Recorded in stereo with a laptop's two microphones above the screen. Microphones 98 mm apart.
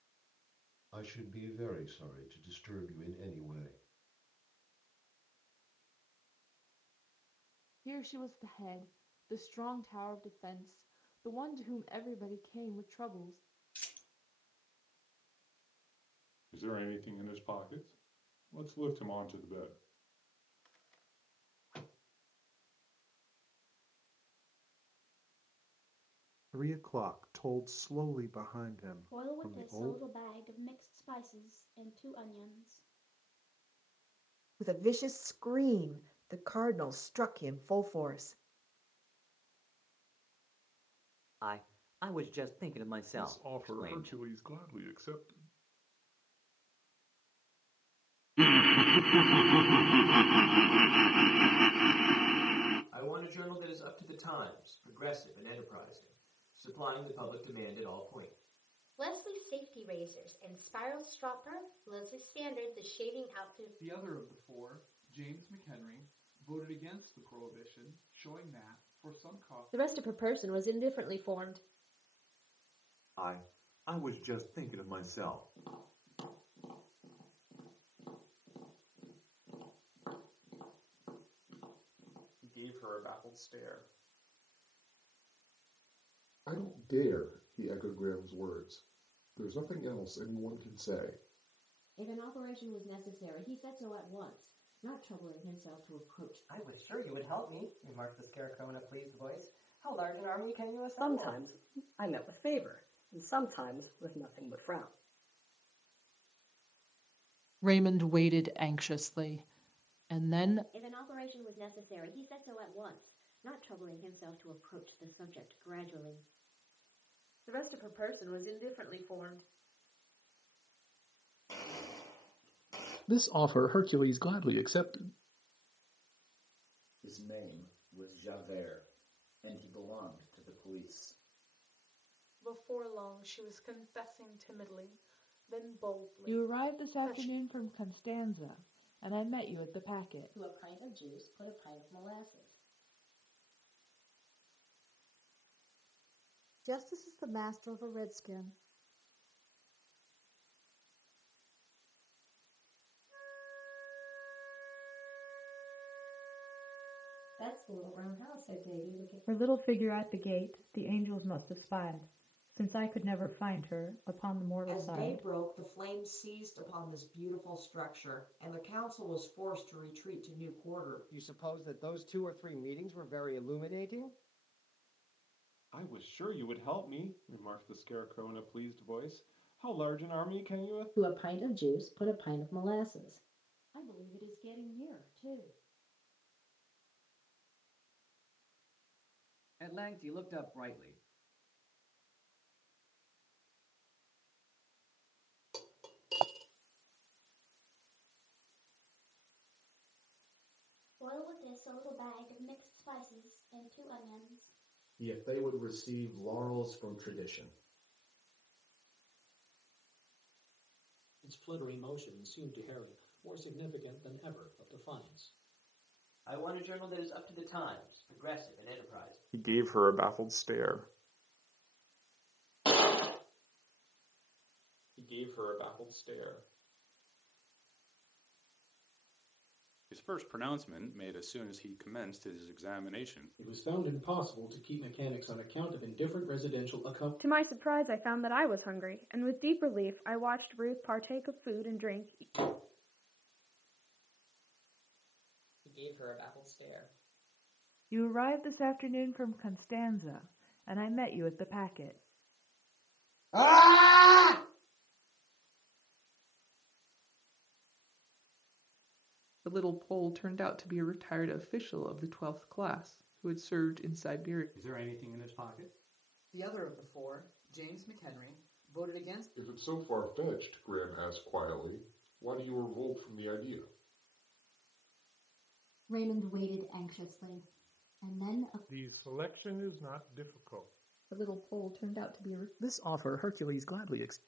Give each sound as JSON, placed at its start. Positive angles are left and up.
{"t": 0.9, "sound": "a man speaking", "side_deg": 5, "distance_m": 4.5}
{"t": 7.8, "sound": "a woman speaking", "side_deg": 30, "distance_m": 0.8}
{"t": 13.8, "sound": "a dropped coin", "side_deg": 15, "distance_m": 3.5}
{"t": 16.5, "sound": "a man speaking", "side_deg": 80, "distance_m": 1.7}
{"t": 20.6, "sound": "a rattle", "side_deg": 10, "distance_m": 1.7}
{"t": 26.5, "sound": "a man speaking", "side_deg": -30, "distance_m": 0.6}
{"t": 29.1, "sound": "a woman speaking", "side_deg": 80, "distance_m": 1.8}
{"t": 34.6, "sound": "a woman speaking", "side_deg": -30, "distance_m": 1.0}
{"t": 41.4, "sound": "a man speaking", "side_deg": -25, "distance_m": 0.7}
{"t": 43.1, "sound": "a man speaking", "side_deg": -25, "distance_m": 0.8}
{"t": 48.4, "sound": "laughter", "side_deg": 5, "distance_m": 0.8}
{"t": 52.9, "sound": "a man speaking", "side_deg": 35, "distance_m": 6.0}
{"t": 59.0, "sound": "a woman speaking", "side_deg": 10, "distance_m": 4.5}
{"t": 63.8, "sound": "a man speaking", "side_deg": -10, "distance_m": 2.5}
{"t": 69.7, "sound": "a woman speaking", "side_deg": -30, "distance_m": 0.9}
{"t": 73.2, "sound": "a man speaking", "side_deg": 30, "distance_m": 2.0}
{"t": 75.6, "sound": "tapping", "side_deg": 70, "distance_m": 2.0}
{"t": 82.4, "sound": "a man speaking", "side_deg": 40, "distance_m": 4.5}
{"t": 86.5, "sound": "a man speaking", "side_deg": 60, "distance_m": 1.3}
{"t": 92.0, "sound": "a woman speaking", "side_deg": 50, "distance_m": 2.0}
{"t": 96.5, "sound": "a man speaking", "side_deg": 30, "distance_m": 5.5}
{"t": 101.0, "sound": "a man speaking", "side_deg": 25, "distance_m": 2.0}
{"t": 107.6, "sound": "a woman speaking", "side_deg": -5, "distance_m": 0.6}
{"t": 110.7, "sound": "a woman speaking", "side_deg": 15, "distance_m": 2.5}
{"t": 117.5, "sound": "a woman speaking", "side_deg": 20, "distance_m": 2.5}
{"t": 121.5, "sound": "a blender", "side_deg": 35, "distance_m": 3.5}
{"t": 123.1, "sound": "a man speaking", "side_deg": 50, "distance_m": 0.7}
{"t": 127.0, "sound": "a man speaking", "side_deg": 35, "distance_m": 5.5}
{"t": 132.4, "sound": "a woman speaking", "side_deg": 0, "distance_m": 3.0}
{"t": 136.3, "sound": "a woman speaking", "side_deg": 60, "distance_m": 0.7}
{"t": 140.3, "sound": "a woman speaking", "side_deg": 50, "distance_m": 4.5}
{"t": 146.7, "sound": "a woman speaking", "side_deg": -35, "distance_m": 0.7}
{"t": 153.1, "sound": "a flute", "side_deg": -10, "distance_m": 4.5}
{"t": 157.4, "sound": "a woman speaking", "side_deg": 65, "distance_m": 5.0}
{"t": 159.3, "sound": "a woman speaking", "side_deg": 20, "distance_m": 0.7}
{"t": 164.7, "sound": "a woman speaking", "side_deg": 85, "distance_m": 4.0}
{"t": 171.1, "sound": "a man speaking", "side_deg": 50, "distance_m": 0.8}
{"t": 175.7, "sound": "a man speaking", "side_deg": 70, "distance_m": 1.2}
{"t": 181.0, "sound": "a woman speaking", "side_deg": 60, "distance_m": 1.3}
{"t": 183.7, "sound": "a woman speaking", "side_deg": 65, "distance_m": 2.5}
{"t": 189.6, "sound": "a man speaking", "side_deg": 25, "distance_m": 1.0}
{"t": 195.5, "sound": "cutlery clinking", "side_deg": 0, "distance_m": 2.0}
{"t": 201.0, "sound": "a woman speaking", "side_deg": 65, "distance_m": 4.5}
{"t": 205.0, "sound": "a man speaking", "side_deg": 50, "distance_m": 3.0}
{"t": 211.2, "sound": "a man speaking", "side_deg": 75, "distance_m": 2.5}
{"t": 216.3, "sound": "a man speaking", "side_deg": 30, "distance_m": 5.5}
{"t": 219.3, "sound": "a man speaking", "side_deg": -35, "distance_m": 0.6}
{"t": 222.7, "sound": "a gunshot", "side_deg": 60, "distance_m": 5.0}
{"t": 225.0, "sound": "a man speaking", "side_deg": 75, "distance_m": 3.0}
{"t": 229.9, "sound": "a man speaking", "side_deg": -5, "distance_m": 0.7}
{"t": 233.4, "sound": "a man speaking", "side_deg": 70, "distance_m": 3.0}
{"t": 237.2, "sound": "a woman speaking", "side_deg": -20, "distance_m": 0.6}
{"t": 242.3, "sound": "a door slam", "side_deg": 70, "distance_m": 4.5}
{"t": 245.7, "sound": "a man speaking", "side_deg": 80, "distance_m": 3.5}
{"t": 247.9, "sound": "a woman speaking", "side_deg": 20, "distance_m": 0.6}
{"t": 253.3, "sound": "a scream", "side_deg": 40, "distance_m": 6.0}
{"t": 259.4, "sound": "a woman speaking", "side_deg": -5, "distance_m": 0.8}
{"t": 264.6, "sound": "a man speaking", "side_deg": -15, "distance_m": 2.5}
{"t": 266.3, "sound": "a man speaking", "side_deg": 40, "distance_m": 3.0}
{"t": 269.4, "sound": "a man speaking", "side_deg": 60, "distance_m": 3.5}
{"t": 275.9, "sound": "a woman speaking", "side_deg": 55, "distance_m": 1.6}
{"t": 278.7, "sound": "a man speaking", "side_deg": -20, "distance_m": 0.8}
{"t": 281.1, "sound": "a woman speaking", "side_deg": 50, "distance_m": 0.7}
{"t": 282.6, "sound": "a man speaking", "side_deg": 35, "distance_m": 0.5}